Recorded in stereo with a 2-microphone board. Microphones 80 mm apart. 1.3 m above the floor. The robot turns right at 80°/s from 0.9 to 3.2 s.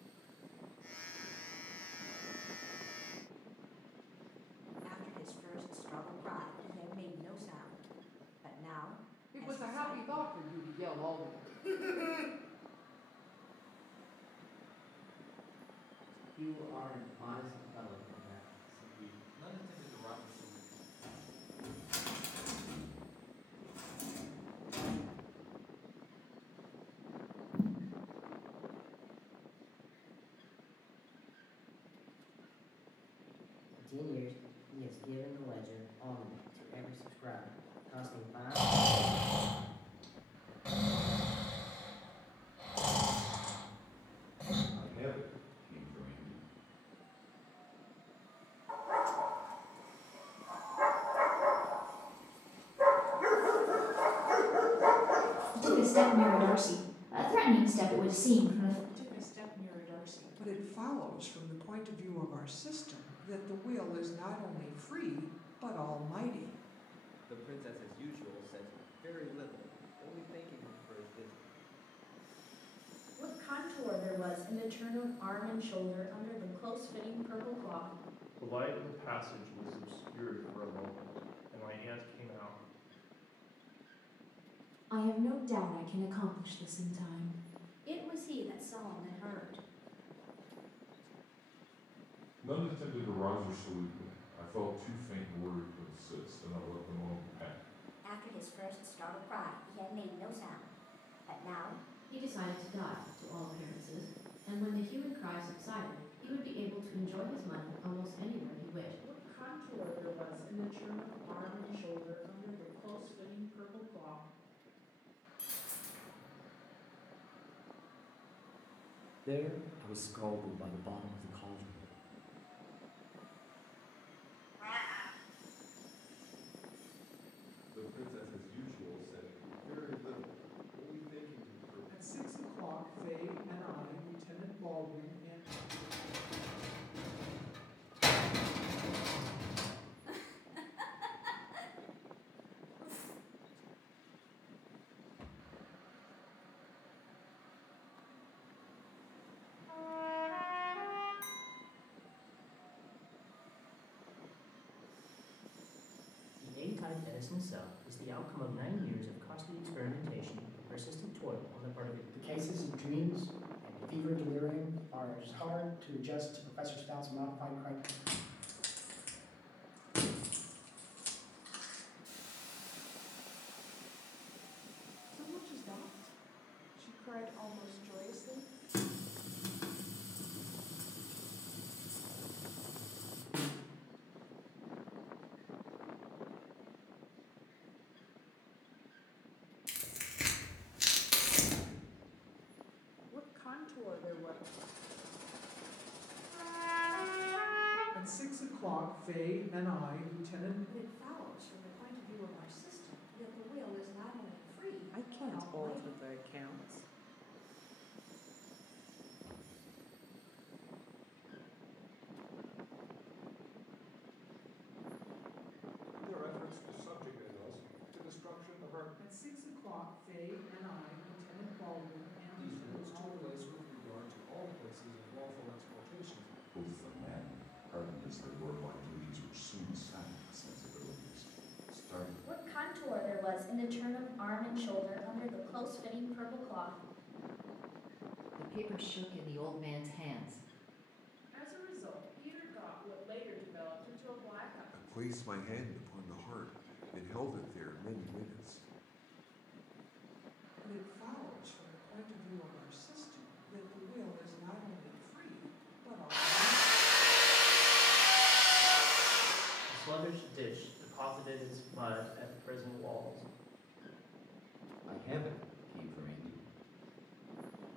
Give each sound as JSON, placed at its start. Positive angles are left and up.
{"t": 4.8, "sound": "a woman speaking", "side_deg": -10, "distance_m": 0.7}
{"t": 9.3, "sound": "a woman speaking", "side_deg": -65, "distance_m": 0.6}
{"t": 11.4, "sound": "laughter", "side_deg": 30, "distance_m": 1.2}
{"t": 16.4, "sound": "a man speaking", "side_deg": -45, "distance_m": 2.5}
{"t": 19.4, "sound": "a man speaking", "side_deg": -80, "distance_m": 1.3}
{"t": 21.0, "sound": "a cupboard door", "side_deg": 30, "distance_m": 1.1}
{"t": 27.5, "sound": "a thud", "side_deg": -20, "distance_m": 0.6}
{"t": 33.8, "sound": "a man speaking", "side_deg": 55, "distance_m": 1.2}
{"t": 38.5, "sound": "snoring", "side_deg": 20, "distance_m": 1.3}
{"t": 44.7, "sound": "a man speaking", "side_deg": -85, "distance_m": 1.3}
{"t": 48.7, "sound": "a dog barking", "side_deg": -30, "distance_m": 0.9}
{"t": 55.5, "sound": "a woman speaking", "side_deg": -30, "distance_m": 0.8}
{"t": 58.9, "sound": "a woman speaking", "side_deg": -40, "distance_m": 1.8}
{"t": 60.4, "sound": "a woman speaking", "side_deg": 5, "distance_m": 0.8}
{"t": 67.3, "sound": "a man speaking", "side_deg": 15, "distance_m": 0.7}
{"t": 73.2, "sound": "a woman speaking", "side_deg": -25, "distance_m": 1.9}
{"t": 78.4, "sound": "a man speaking", "side_deg": 55, "distance_m": 1.0}
{"t": 84.9, "sound": "a woman speaking", "side_deg": -85, "distance_m": 2.0}
{"t": 87.9, "sound": "a woman speaking", "side_deg": -20, "distance_m": 1.4}
{"t": 92.4, "sound": "a man speaking", "side_deg": -50, "distance_m": 2.0}
{"t": 98.0, "sound": "a woman speaking", "side_deg": 30, "distance_m": 1.1}
{"t": 102.1, "sound": "a woman speaking", "side_deg": -80, "distance_m": 1.9}
{"t": 109.0, "sound": "a woman speaking", "side_deg": -65, "distance_m": 1.7}
{"t": 115.4, "sound": "a dropped coin", "side_deg": -15, "distance_m": 1.9}
{"t": 119.3, "sound": "a man speaking", "side_deg": -30, "distance_m": 0.6}
{"t": 124.6, "sound": "a cat meowing", "side_deg": 35, "distance_m": 0.7}
{"t": 127.7, "sound": "a man speaking", "side_deg": -30, "distance_m": 2.5}
{"t": 131.9, "sound": "a woman speaking", "side_deg": -65, "distance_m": 2.5}
{"t": 135.5, "sound": "a rattle", "side_deg": 0, "distance_m": 1.1}
{"t": 140.1, "sound": "a giggle", "side_deg": -35, "distance_m": 0.7}
{"t": 145.2, "sound": "a cupboard door", "side_deg": -20, "distance_m": 0.9}
{"t": 149.7, "sound": "a trumpet", "side_deg": 50, "distance_m": 1.3}
{"t": 151.2, "sound": "a clink", "side_deg": 50, "distance_m": 1.1}
{"t": 156.4, "sound": "a man speaking", "side_deg": -55, "distance_m": 1.0}
{"t": 162.1, "sound": "a man speaking", "side_deg": -70, "distance_m": 2.5}
{"t": 167.8, "sound": "chewing", "side_deg": 25, "distance_m": 1.0}
{"t": 172.0, "sound": "a hiss", "side_deg": -65, "distance_m": 2.5}
{"t": 175.1, "sound": "a woman speaking", "side_deg": -5, "distance_m": 0.7}
{"t": 178.7, "sound": "a running tap", "side_deg": 45, "distance_m": 0.6}
{"t": 183.3, "sound": "a snare drum", "side_deg": -25, "distance_m": 0.7}
{"t": 189.7, "sound": "tearing paper", "side_deg": -5, "distance_m": 0.7}
{"t": 193.1, "sound": "a woman speaking", "side_deg": 50, "distance_m": 0.5}
{"t": 194.4, "sound": "typing on a keyboard", "side_deg": -75, "distance_m": 1.8}
{"t": 196.3, "sound": "a trumpet", "side_deg": -60, "distance_m": 2.0}
{"t": 197.9, "sound": "a woman speaking", "side_deg": -30, "distance_m": 1.5}
{"t": 200.7, "sound": "a woman speaking", "side_deg": -80, "distance_m": 2.0}
{"t": 204.9, "sound": "a woman speaking", "side_deg": -30, "distance_m": 0.5}
{"t": 209.2, "sound": "a cupboard door", "side_deg": -65, "distance_m": 2.0}
{"t": 216.0, "sound": "a man speaking", "side_deg": -60, "distance_m": 1.0}
{"t": 219.0, "sound": "a woman speaking", "side_deg": -35, "distance_m": 2.5}
{"t": 222.3, "sound": "a man speaking", "side_deg": -55, "distance_m": 1.8}
{"t": 226.5, "sound": "a man speaking", "side_deg": -45, "distance_m": 2.0}
{"t": 232.2, "sound": "a woman speaking", "side_deg": -10, "distance_m": 1.6}
{"t": 238.4, "sound": "a woman speaking", "side_deg": -15, "distance_m": 0.5}
{"t": 241.3, "sound": "a woman speaking", "side_deg": -65, "distance_m": 1.9}
{"t": 244.7, "sound": "a man speaking", "side_deg": 40, "distance_m": 0.5}
{"t": 250.6, "sound": "a woman speaking", "side_deg": -60, "distance_m": 2.0}
{"t": 256.1, "sound": "a drill", "side_deg": -25, "distance_m": 2.0}
{"t": 259.7, "sound": "a man speaking", "side_deg": -50, "distance_m": 1.3}
{"t": 264.9, "sound": "a man speaking", "side_deg": -65, "distance_m": 1.1}